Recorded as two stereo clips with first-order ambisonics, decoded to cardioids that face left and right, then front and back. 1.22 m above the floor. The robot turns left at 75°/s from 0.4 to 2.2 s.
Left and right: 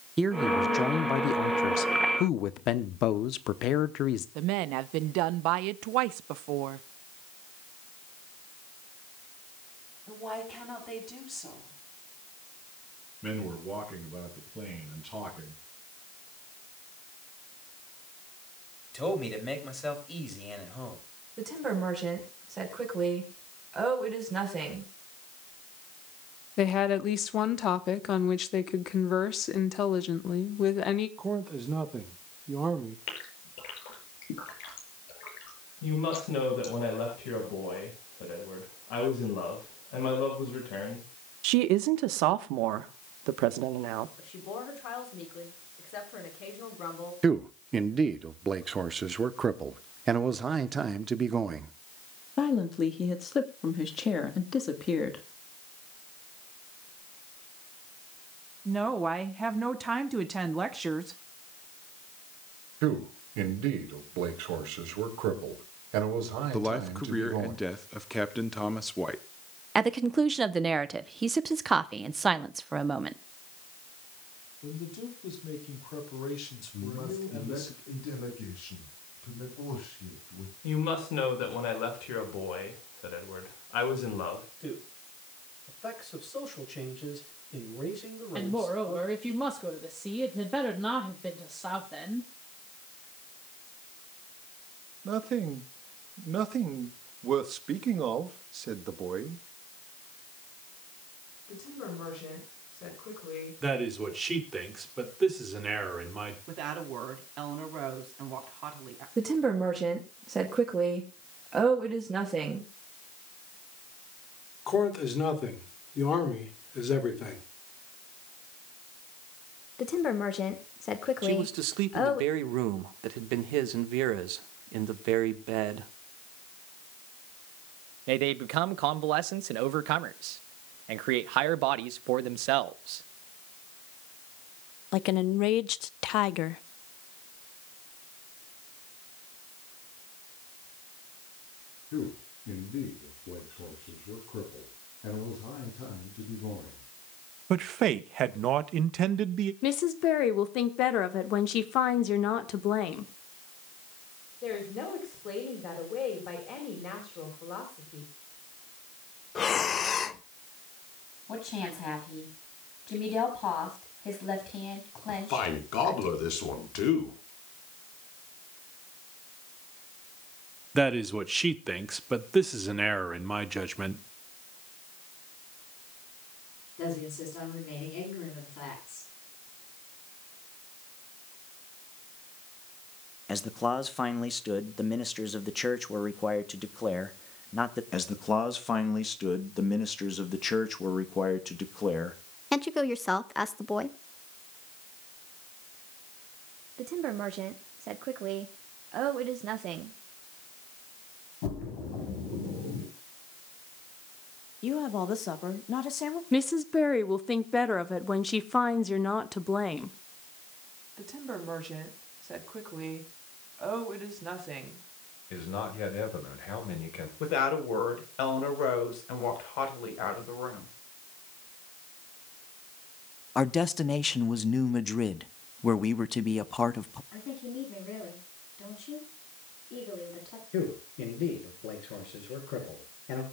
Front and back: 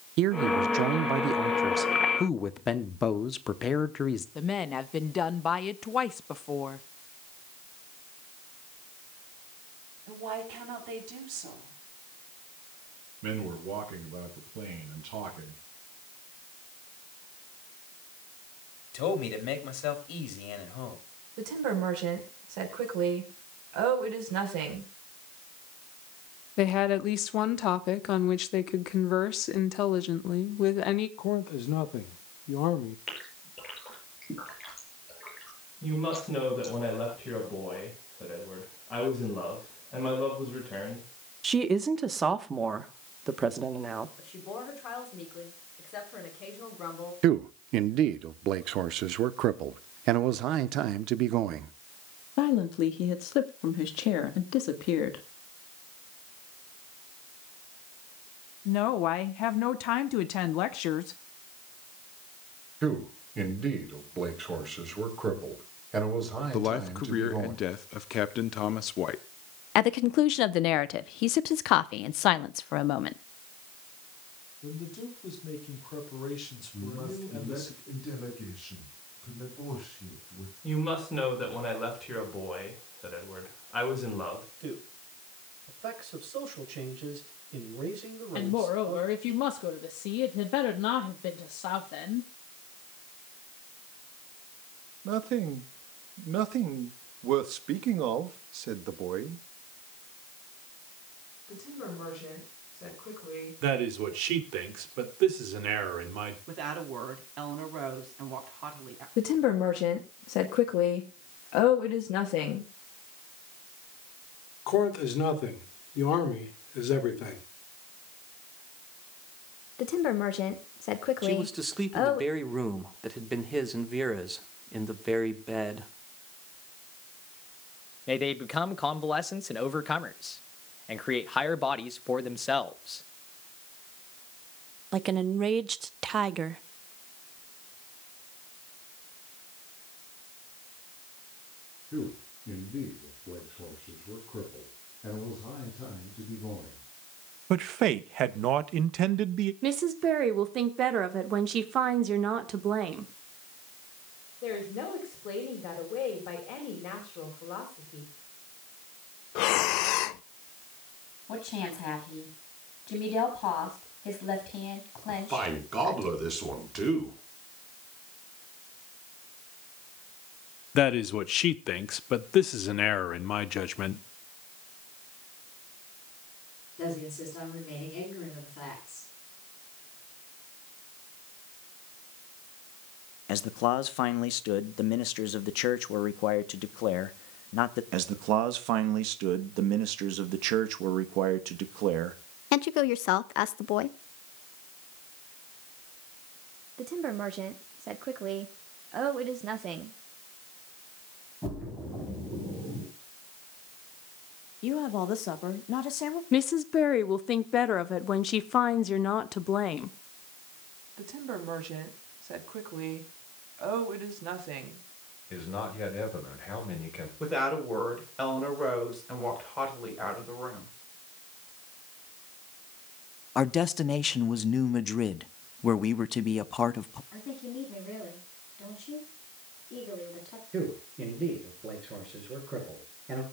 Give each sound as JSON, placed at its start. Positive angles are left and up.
{"t": 0.2, "sound": "a man speaking", "azimuth_deg": -165, "distance_m": 0.7}
{"t": 4.3, "sound": "a woman speaking", "azimuth_deg": -65, "distance_m": 0.6}
{"t": 10.1, "sound": "a woman speaking", "azimuth_deg": 170, "distance_m": 5.5}
{"t": 13.2, "sound": "a man speaking", "azimuth_deg": 180, "distance_m": 5.0}
{"t": 18.9, "sound": "a man speaking", "azimuth_deg": 10, "distance_m": 3.0}
{"t": 21.4, "sound": "a woman speaking", "azimuth_deg": -160, "distance_m": 4.5}
{"t": 26.6, "sound": "a woman speaking", "azimuth_deg": 40, "distance_m": 0.9}
{"t": 31.2, "sound": "a man speaking", "azimuth_deg": -20, "distance_m": 0.7}
{"t": 33.1, "sound": "a gasp", "azimuth_deg": 90, "distance_m": 5.5}
{"t": 35.8, "sound": "a woman speaking", "azimuth_deg": 80, "distance_m": 5.5}
{"t": 41.4, "sound": "a woman speaking", "azimuth_deg": -110, "distance_m": 1.1}
{"t": 44.2, "sound": "a woman speaking", "azimuth_deg": 55, "distance_m": 4.5}
{"t": 47.2, "sound": "a man speaking", "azimuth_deg": -155, "distance_m": 0.8}
{"t": 52.4, "sound": "a woman speaking", "azimuth_deg": 25, "distance_m": 1.5}
{"t": 58.6, "sound": "a woman speaking", "azimuth_deg": -15, "distance_m": 0.8}
{"t": 62.8, "sound": "a man speaking", "azimuth_deg": -110, "distance_m": 3.5}
{"t": 66.5, "sound": "a man speaking", "azimuth_deg": 0, "distance_m": 0.6}
{"t": 69.8, "sound": "a woman speaking", "azimuth_deg": -20, "distance_m": 0.7}
{"t": 74.6, "sound": "a man speaking", "azimuth_deg": 55, "distance_m": 3.5}
{"t": 76.7, "sound": "a man speaking", "azimuth_deg": 85, "distance_m": 6.0}
{"t": 80.6, "sound": "a woman speaking", "azimuth_deg": 85, "distance_m": 5.5}
{"t": 84.6, "sound": "a man speaking", "azimuth_deg": 160, "distance_m": 4.5}
{"t": 88.3, "sound": "a woman speaking", "azimuth_deg": 0, "distance_m": 1.2}
{"t": 95.0, "sound": "a man speaking", "azimuth_deg": -145, "distance_m": 1.2}
{"t": 101.5, "sound": "a woman speaking", "azimuth_deg": 50, "distance_m": 9.5}
{"t": 103.6, "sound": "a man speaking", "azimuth_deg": -165, "distance_m": 2.5}
{"t": 106.5, "sound": "a woman speaking", "azimuth_deg": -135, "distance_m": 3.5}
{"t": 109.2, "sound": "a woman speaking", "azimuth_deg": -20, "distance_m": 1.4}
{"t": 114.7, "sound": "a man speaking", "azimuth_deg": 30, "distance_m": 2.5}
{"t": 119.8, "sound": "a woman speaking", "azimuth_deg": 30, "distance_m": 1.2}
{"t": 121.2, "sound": "a man speaking", "azimuth_deg": -100, "distance_m": 1.3}
{"t": 128.1, "sound": "a man speaking", "azimuth_deg": -75, "distance_m": 0.7}
{"t": 134.9, "sound": "a woman speaking", "azimuth_deg": 120, "distance_m": 0.6}
{"t": 141.9, "sound": "a man speaking", "azimuth_deg": 80, "distance_m": 7.0}
{"t": 147.5, "sound": "a man speaking", "azimuth_deg": -135, "distance_m": 0.8}
{"t": 149.6, "sound": "a woman speaking", "azimuth_deg": 130, "distance_m": 1.4}
{"t": 154.4, "sound": "a woman speaking", "azimuth_deg": 40, "distance_m": 4.0}
{"t": 159.3, "sound": "breathing", "azimuth_deg": 25, "distance_m": 0.6}
{"t": 161.3, "sound": "a woman speaking", "azimuth_deg": 35, "distance_m": 6.0}
{"t": 165.1, "sound": "a man speaking", "azimuth_deg": 115, "distance_m": 4.0}
{"t": 170.8, "sound": "a man speaking", "azimuth_deg": -15, "distance_m": 0.6}
{"t": 176.8, "sound": "a woman speaking", "azimuth_deg": 55, "distance_m": 10.0}
{"t": 183.3, "sound": "a man speaking", "azimuth_deg": 10, "distance_m": 0.8}
{"t": 187.9, "sound": "a man speaking", "azimuth_deg": 160, "distance_m": 1.0}
{"t": 192.5, "sound": "a woman speaking", "azimuth_deg": 5, "distance_m": 0.6}
{"t": 196.8, "sound": "a woman speaking", "azimuth_deg": -130, "distance_m": 1.0}
{"t": 201.4, "sound": "a splash", "azimuth_deg": 90, "distance_m": 9.0}
{"t": 204.6, "sound": "a woman speaking", "azimuth_deg": 35, "distance_m": 1.4}
{"t": 206.3, "sound": "a woman speaking", "azimuth_deg": 15, "distance_m": 0.6}
{"t": 211.0, "sound": "a woman speaking", "azimuth_deg": -160, "distance_m": 3.0}
{"t": 215.3, "sound": "a man speaking", "azimuth_deg": 60, "distance_m": 4.5}
{"t": 217.2, "sound": "a woman speaking", "azimuth_deg": 90, "distance_m": 4.0}
{"t": 223.3, "sound": "a man speaking", "azimuth_deg": 35, "distance_m": 0.5}
{"t": 227.1, "sound": "a woman speaking", "azimuth_deg": 55, "distance_m": 8.0}
{"t": 230.5, "sound": "a man speaking", "azimuth_deg": 110, "distance_m": 5.5}